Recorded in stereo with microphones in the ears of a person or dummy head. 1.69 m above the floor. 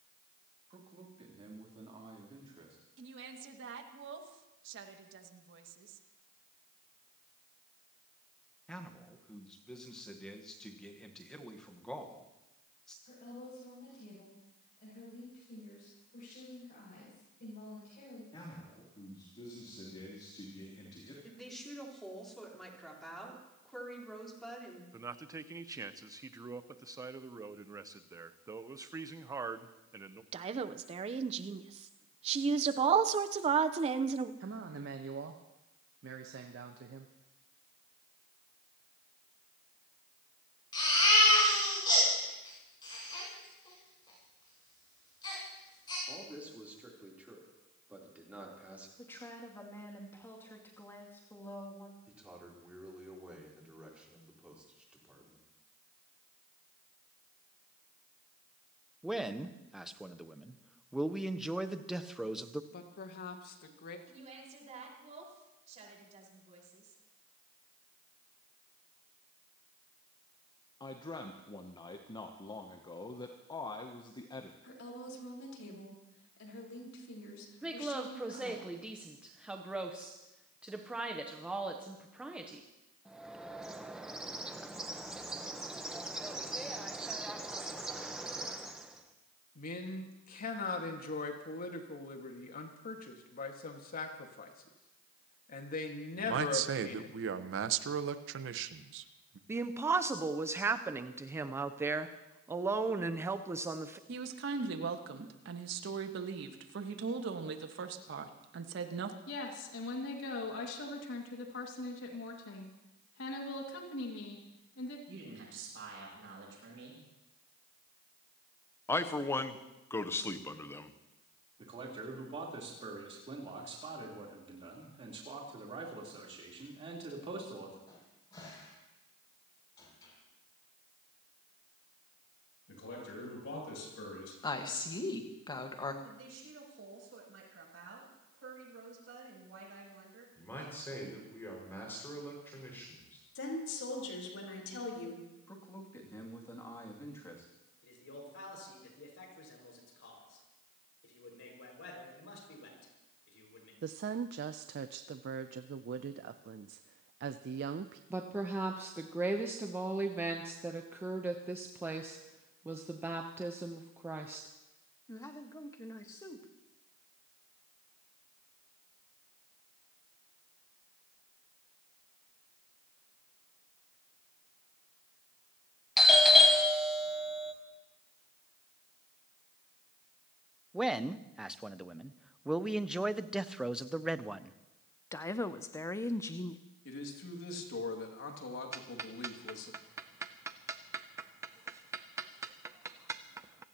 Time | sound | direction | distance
0.7 | a man speaking | 35° right (ahead or behind) | 3 m
3.0 | a woman speaking | 75° right (ahead or behind) | 2 m
8.7 | a man speaking | 5° left (ahead or behind) | 1.4 m
13.1 | a woman speaking | 50° left (ahead or behind) | 7.5 m
18.3 | a man speaking | 30° left (ahead or behind) | 3 m
21.2 | a woman speaking | centre (ahead or behind) | 4 m
24.9 | a man speaking | 15° right (ahead or behind) | 0.8 m
30.3 | a woman speaking | 35° right (ahead or behind) | 0.9 m
34.4 | a man speaking | 80° right | 1.1 m
40.7 | a baby crying | 30° left (ahead or behind) | 7 m
46.1 | a man speaking | 10° right (ahead or behind) | 3.5 m
49.0 | a woman speaking | 15° left (ahead or behind) | 2.5 m
52.1 | a man speaking | 10° right (ahead or behind) | 4.5 m
59.0 | a man speaking | 5° right (ahead or behind) | 0.9 m
62.7 | a woman speaking | 60° left (ahead or behind) | 1.8 m
64.1 | a woman speaking | 45° right (ahead or behind) | 5.5 m
70.8 | a man speaking | 25° left (ahead or behind) | 0.9 m
74.6 | a woman speaking | 85° left | 4.5 m
77.6 | a woman speaking | 5° right (ahead or behind) | 0.9 m
83.0 | a bird | 5° right (ahead or behind) | 1.0 m
89.5 | a man speaking | 55° left (ahead or behind) | 1.9 m
96.2 | a man speaking | 80° right | 1.1 m
99.5 | a woman speaking | 10° right (ahead or behind) | 0.7 m
104.1 | a woman speaking | 75° right (ahead or behind) | 1.6 m
109.3 | a woman speaking | 85° left | 2 m
115.1 | a man speaking | 85° right | 7 m
118.9 | a man speaking | 20° left (ahead or behind) | 0.9 m
121.6 | a man speaking | 30° right (ahead or behind) | 4 m
127.9 | a cupboard door | 20° left (ahead or behind) | 7.5 m
132.7 | a man speaking | 80° left | 8.5 m
134.4 | a woman speaking | 30° left (ahead or behind) | 1.6 m
136.0 | a woman speaking | 90° right | 7.5 m
140.3 | a man speaking | 15° left (ahead or behind) | 5.5 m
143.3 | a woman speaking | 85° left | 4.5 m
145.5 | a man speaking | 20° left (ahead or behind) | 2.5 m
147.8 | a man speaking | 85° left | 6 m
153.8 | a woman speaking | 65° right (ahead or behind) | 0.6 m
158.1 | a woman speaking | 15° right (ahead or behind) | 0.9 m
165.1 | a man speaking | 20° left (ahead or behind) | 1.5 m
176.0 | a doorbell | 5° right (ahead or behind) | 1.8 m
180.7 | a man speaking | centre (ahead or behind) | 0.5 m
185.1 | a woman speaking | 20° left (ahead or behind) | 0.5 m
186.8 | a man speaking | 75° left (ahead or behind) | 2.5 m
188.7 | ticking | 15° right (ahead or behind) | 0.6 m